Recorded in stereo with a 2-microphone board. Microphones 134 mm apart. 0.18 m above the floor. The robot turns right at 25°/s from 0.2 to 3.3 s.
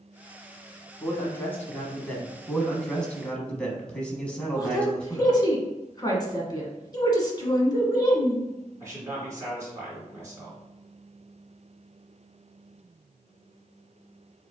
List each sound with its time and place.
1.0 s a man speaking: 15° left (ahead or behind), 1.2 m; by 2.4 s 5° left (ahead or behind), 1.2 m
2.5 s a man speaking: centre (ahead or behind), 1.0 m; by 5.4 s 10° left (ahead or behind), 1.0 m
4.5 s a woman speaking: 30° left (ahead or behind), 1.3 m
8.8 s a man speaking: 20° right (ahead or behind), 1.9 m